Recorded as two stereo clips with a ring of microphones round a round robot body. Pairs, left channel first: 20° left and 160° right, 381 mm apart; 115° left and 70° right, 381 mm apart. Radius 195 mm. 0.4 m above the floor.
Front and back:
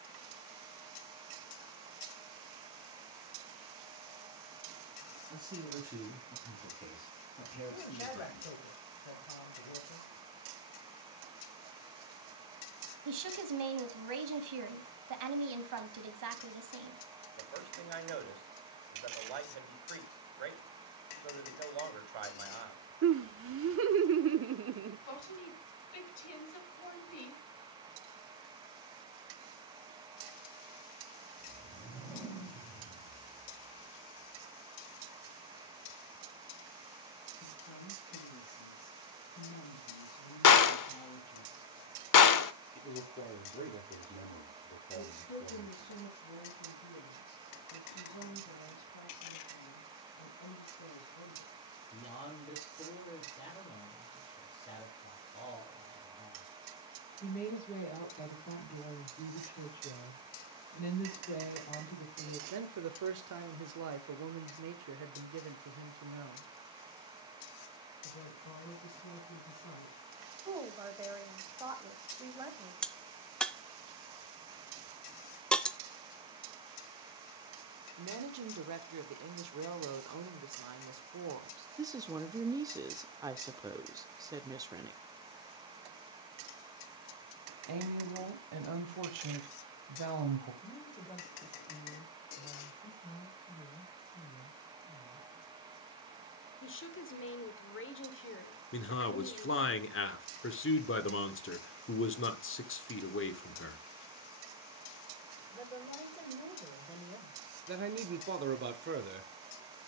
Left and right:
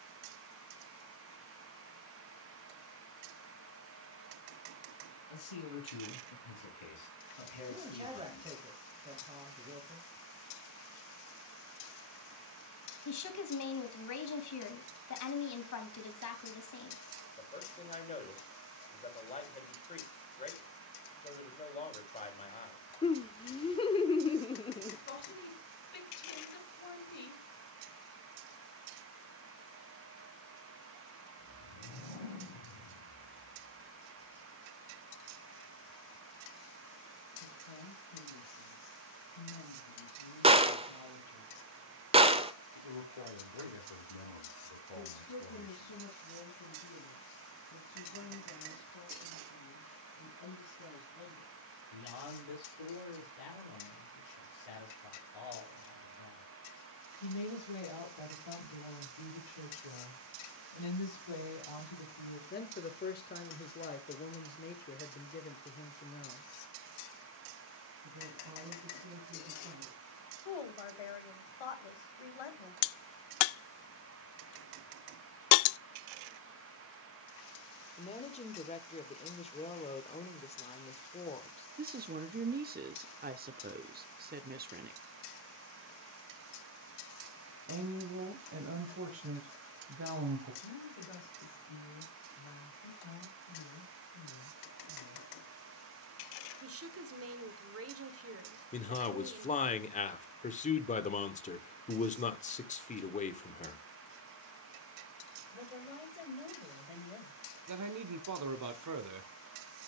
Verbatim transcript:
A seal or two in the pencil case. Prepared speed button. Take it. Ten pounds of Wilson. He shook his mane with rage and fury. The enemy in front did exactly the same. The first thing I noticed was that the light had decreased right so that it no longer tried my eye. Only fifteen to twenty. It will require great effort of memory to recall the spoken with so much warmth and feeling that she runs around heart and hand and understands everything. Beyond this door is that alone which shall satisfy all that have a home. He made his way out by the front door and through the churchyard, and in this way onto the field. Then for the first time in his life a woman's nature had been given to him to know. The boat followed the toy through the sun. Cool, barbarian, thoughtless, relentless. The managing director of the English railroad owning this line was Forbes. This is one of your nieces, I suppose, said Miss Rennick. Amiable and unfortunate Valancourt. One of the best experience. He shook his mane with rage and fury. Minha was flying aft, pursued by the monster, who was not six feet away from her. But your lives are nobler than yours. That I needn't bother about further.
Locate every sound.
5.3 s a man speaking: 125° left, 5 m; by 8.6 s 75° left, 4 m
7.7 s a man speaking: 10° left, 3 m
13.1 s a woman speaking: 160° left, 3 m
17.4 s a man speaking: 175° right, 3 m
23.0 s laughter: straight behind, 0.9 m
25.1 s a woman speaking: 50° left, 4.5 m
31.4 s a whoosh: 110° left, 4 m
37.4 s a woman speaking: 90° left, 7 m
40.4 s a gunshot: 5° left, 1.2 m
42.8 s a man speaking: 95° left, 7 m
45.0 s a woman speaking: 75° left, 5.5 m
51.9 s a man speaking: 95° left, 7 m
57.2 s a woman speaking: 95° left, 6.5 m
62.5 s a man speaking: 175° left, 1.3 m
68.0 s a woman speaking: 30° right, 3.5 m
70.5 s a woman speaking: 120° left, 3 m
72.8 s a crack: 110° left, 0.6 m
78.0 s a woman speaking: straight behind, 1.5 m
81.8 s a woman speaking: 90° right, 0.8 m
87.7 s a woman speaking: 120° right, 2.0 m
90.6 s a woman speaking: 95° left, 6 m
96.6 s a woman speaking: 25° right, 1.5 m
98.7 s a man speaking: 55° left, 1.4 m
105.5 s a woman speaking: 110° left, 8.5 m
107.7 s a man speaking: 100° right, 1.2 m